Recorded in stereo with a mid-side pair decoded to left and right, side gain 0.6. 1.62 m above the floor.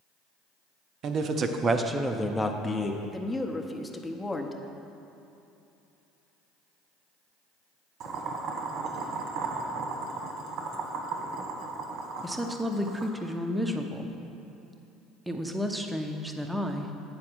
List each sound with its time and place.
1.0 s a man speaking: 55° right, 0.9 m; by 2.9 s 30° left, 0.9 m
3.0 s a woman speaking: 15° left, 0.8 m
8.0 s boiling: 60° right, 1.4 m
12.2 s a woman speaking: 10° right, 0.8 m